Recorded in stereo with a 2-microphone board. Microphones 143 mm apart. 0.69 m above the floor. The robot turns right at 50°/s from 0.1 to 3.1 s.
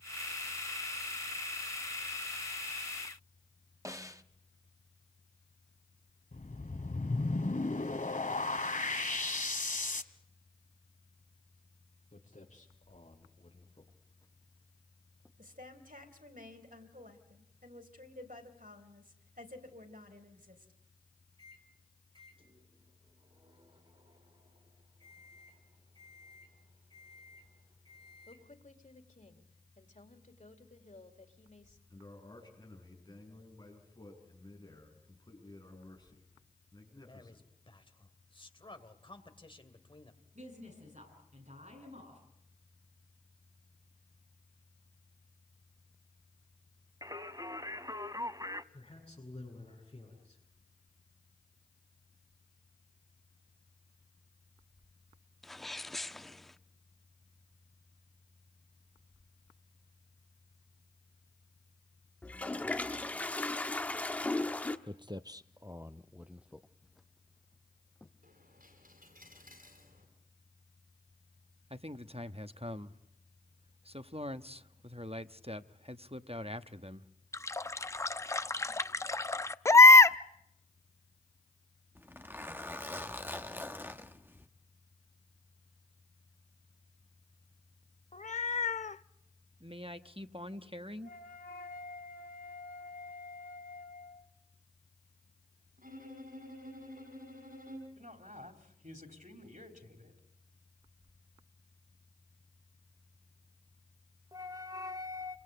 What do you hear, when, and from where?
3.9 s a snare drum: 25° right (ahead or behind), 0.8 m
6.3 s a whoosh: 65° left (ahead or behind), 1.2 m
12.1 s footsteps: 65° left (ahead or behind), 5 m; by 15.3 s 5° left (ahead or behind), 3.5 m
15.4 s a woman speaking: 80° right, 3.5 m
21.4 s a microwave: 40° right (ahead or behind), 2.5 m
28.3 s a woman speaking: 60° left (ahead or behind), 2.5 m
31.9 s a man speaking: 30° left (ahead or behind), 6.5 m
37.1 s a man speaking: 35° left (ahead or behind), 2.5 m
40.4 s a woman speaking: 55° right (ahead or behind), 9.5 m
47.0 s singing: 25° right (ahead or behind), 0.7 m
48.7 s a man speaking: 40° left (ahead or behind), 7.5 m
55.4 s a sneeze: centre (ahead or behind), 0.9 m
62.2 s a toilet flushing: 10° left (ahead or behind), 1.2 m
64.9 s footsteps: 35° right (ahead or behind), 0.8 m; by 68.1 s 5° left (ahead or behind), 1.8 m
68.2 s a dropped coin: 85° right, 9 m
71.7 s a man speaking: 45° right (ahead or behind), 0.8 m
77.3 s a running tap: 20° left (ahead or behind), 0.5 m
79.7 s a baby crying: 20° left (ahead or behind), 0.6 m
82.0 s a zipper: 15° right (ahead or behind), 1.2 m
88.1 s a cat meowing: 55° left (ahead or behind), 0.5 m
89.6 s a woman speaking: 40° right (ahead or behind), 0.9 m
91.0 s a flute: 80° left, 1.5 m
95.8 s a violin: 80° right, 8 m
98.0 s a woman speaking: 65° right (ahead or behind), 3 m
104.3 s a flute: 25° right (ahead or behind), 0.8 m